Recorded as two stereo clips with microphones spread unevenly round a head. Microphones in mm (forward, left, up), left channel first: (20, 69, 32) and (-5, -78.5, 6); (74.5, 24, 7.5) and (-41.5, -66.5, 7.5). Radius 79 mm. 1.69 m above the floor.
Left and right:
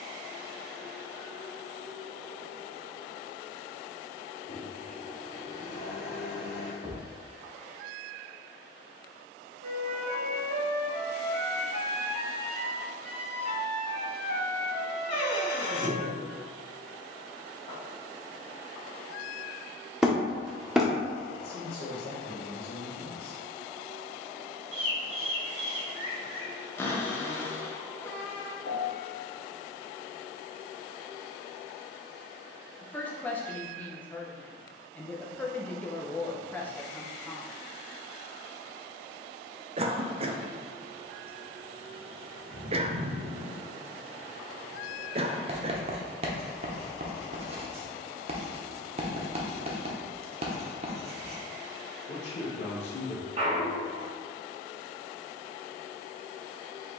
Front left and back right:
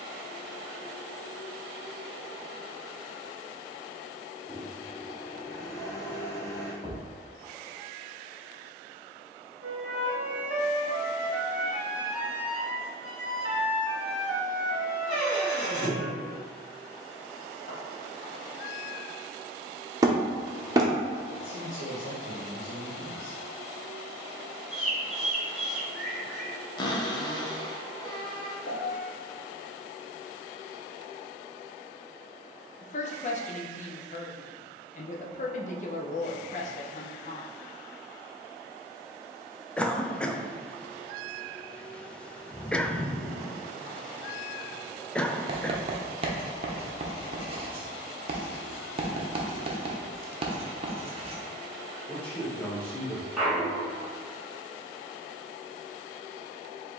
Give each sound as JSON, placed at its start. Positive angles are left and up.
{"t": 4.5, "sound": "a microwave", "azimuth_deg": 110, "distance_m": 1.0}
{"t": 6.8, "sound": "a thud", "azimuth_deg": -55, "distance_m": 1.2}
{"t": 9.6, "sound": "a flute", "azimuth_deg": -60, "distance_m": 1.7}
{"t": 15.1, "sound": "a squeak", "azimuth_deg": 65, "distance_m": 1.7}
{"t": 20.0, "sound": "hammering", "azimuth_deg": 160, "distance_m": 0.7}
{"t": 21.4, "sound": "a man speaking", "azimuth_deg": 55, "distance_m": 1.6}
{"t": 24.7, "sound": "a bird", "azimuth_deg": -55, "distance_m": 1.9}
{"t": 26.8, "sound": "a cupboard door", "azimuth_deg": 55, "distance_m": 0.6}
{"t": 28.6, "sound": "a piano", "azimuth_deg": 70, "distance_m": 0.8}
{"t": 32.8, "sound": "a woman speaking", "azimuth_deg": 10, "distance_m": 0.7}
{"t": 39.8, "sound": "a cough", "azimuth_deg": -45, "distance_m": 0.5}
{"t": 45.5, "sound": "writing", "azimuth_deg": -140, "distance_m": 0.7}
{"t": 52.1, "sound": "a man speaking", "azimuth_deg": 120, "distance_m": 1.4}
{"t": 53.4, "sound": "a clunk", "azimuth_deg": -55, "distance_m": 1.7}